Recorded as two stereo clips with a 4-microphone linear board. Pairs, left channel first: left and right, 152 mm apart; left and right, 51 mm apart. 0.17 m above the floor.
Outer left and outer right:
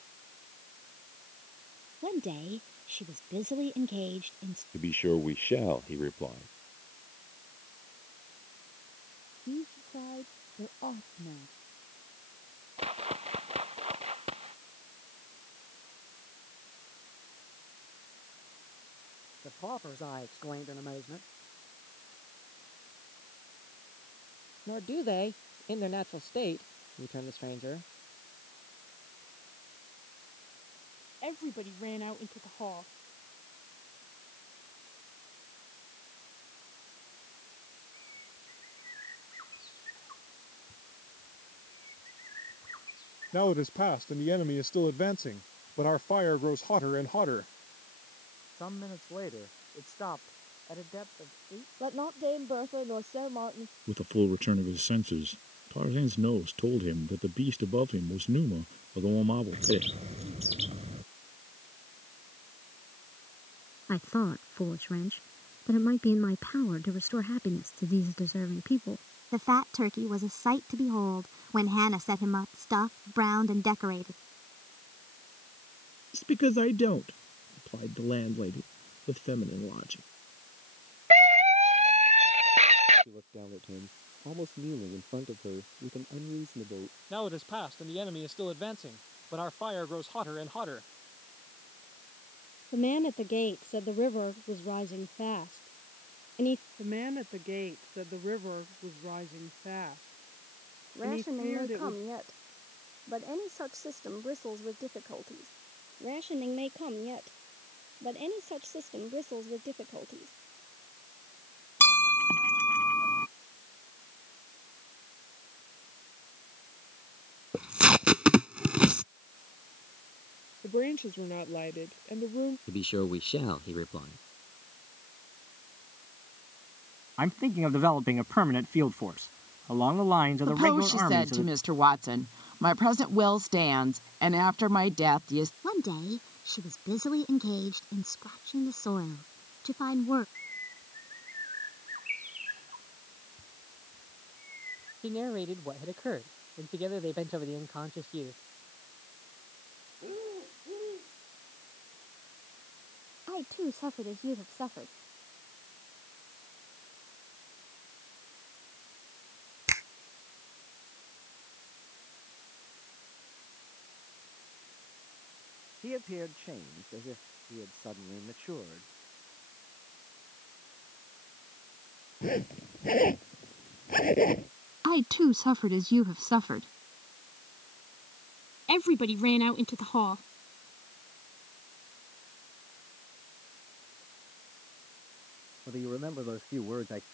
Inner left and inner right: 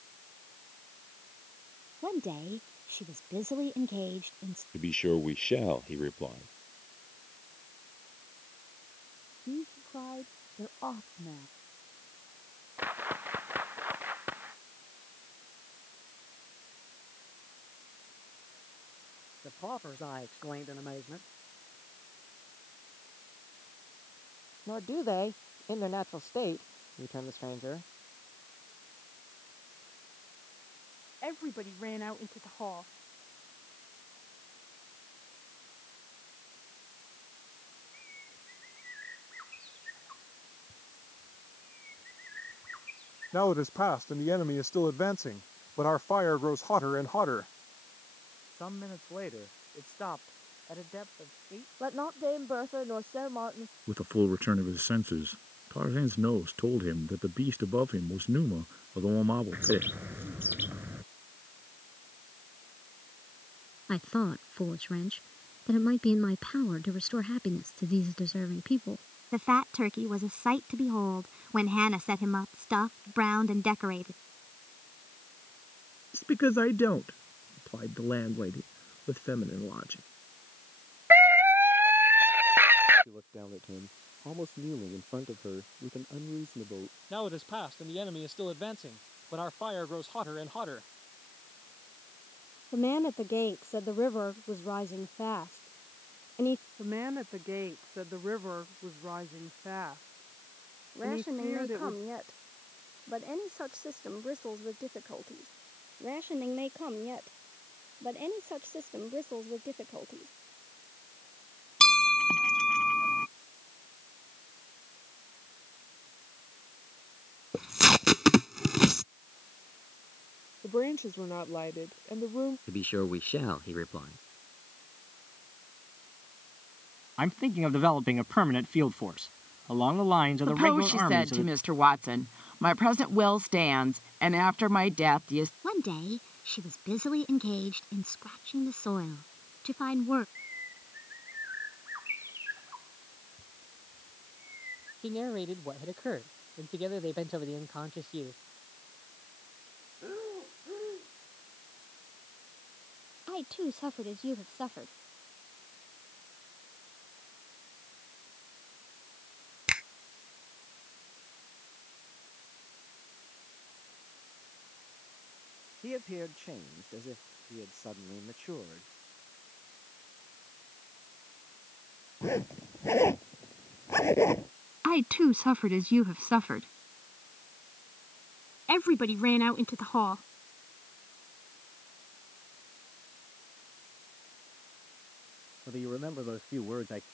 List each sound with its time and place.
2.0 s a woman speaking: 55° right (ahead or behind)
4.7 s a man speaking: 15° left (ahead or behind)
9.5 s a woman speaking: 65° left (ahead or behind)
12.8 s a whoosh: 40° right (ahead or behind)
19.4 s a man speaking: 25° left (ahead or behind)
24.7 s a man speaking: 75° left (ahead or behind)
31.2 s a woman speaking: 45° left (ahead or behind)
37.9 s a bird: 25° left (ahead or behind)
43.3 s a man speaking: 70° left (ahead or behind)
48.6 s a man speaking: 25° left (ahead or behind)
51.8 s a woman speaking: 45° right (ahead or behind)
53.9 s a man speaking: 50° right (ahead or behind)
59.5 s a bird: 45° right (ahead or behind)
63.9 s a woman speaking: 15° left (ahead or behind)
69.3 s a woman speaking: 25° right (ahead or behind)
76.1 s a woman speaking: 50° left (ahead or behind)
81.1 s a scream: 50° right (ahead or behind)
83.0 s a man speaking: 50° right (ahead or behind)
87.1 s a man speaking: centre (ahead or behind)
92.7 s a woman speaking: 60° left (ahead or behind)
96.8 s a woman speaking: 60° right (ahead or behind)
101.0 s a woman speaking: 20° right (ahead or behind)
106.0 s a woman speaking: 45° right (ahead or behind)
111.8 s a bell: 15° left (ahead or behind)
117.5 s tape being pulled: 5° right (ahead or behind)
120.6 s a woman speaking: 75° left (ahead or behind)
122.7 s a man speaking: 35° left (ahead or behind)
127.2 s a man speaking: 15° right (ahead or behind)
130.5 s a woman speaking: 30° right (ahead or behind)
135.6 s a woman speaking: 25° left (ahead or behind)
140.3 s a bird: 60° right (ahead or behind)
145.0 s a man speaking: 10° right (ahead or behind)
150.0 s breathing: 45° right (ahead or behind)
153.3 s a woman speaking: 15° right (ahead or behind)
159.7 s a finger snap: 20° right (ahead or behind)
165.8 s a man speaking: 10° right (ahead or behind)
172.2 s a zipper: 65° left (ahead or behind)
174.8 s a woman speaking: 30° right (ahead or behind)
178.7 s a woman speaking: 45° left (ahead or behind)
185.7 s a man speaking: 15° right (ahead or behind)